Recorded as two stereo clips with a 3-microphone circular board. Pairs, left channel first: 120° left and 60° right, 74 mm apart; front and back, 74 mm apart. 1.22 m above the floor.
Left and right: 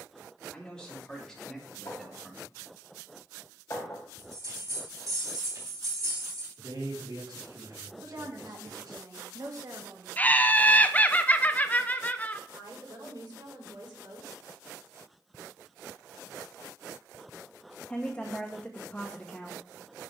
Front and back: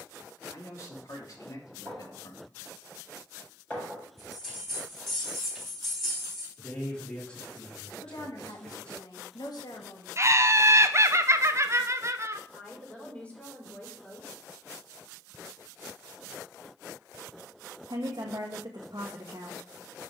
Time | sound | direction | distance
0.5 | a man speaking | 45° left | 3 m
1.9 | a clink | 70° left | 6 m
4.2 | a bell | 90° right | 4 m
6.6 | a man speaking | 75° right | 3.5 m
8.0 | a woman speaking | 25° right | 1.9 m
10.2 | laughter | 175° left | 0.6 m
12.5 | a woman speaking | 70° right | 4.5 m
17.9 | a woman speaking | 165° right | 0.9 m